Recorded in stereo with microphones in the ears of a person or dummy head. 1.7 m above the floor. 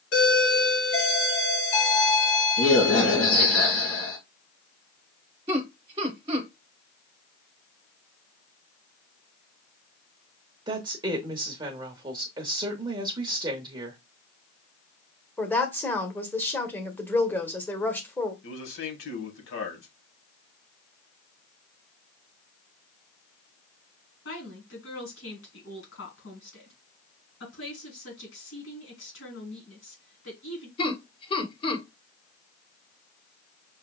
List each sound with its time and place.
0.1 s a doorbell: 80° left, 2 m
5.5 s laughter: 20° right (ahead or behind), 0.7 m
10.7 s a woman speaking: 25° right (ahead or behind), 0.8 m
15.4 s a woman speaking: 15° left (ahead or behind), 1.0 m
18.4 s a man speaking: 85° left, 1.6 m
24.2 s a woman speaking: 80° left, 3 m
30.8 s laughter: 35° left (ahead or behind), 1.4 m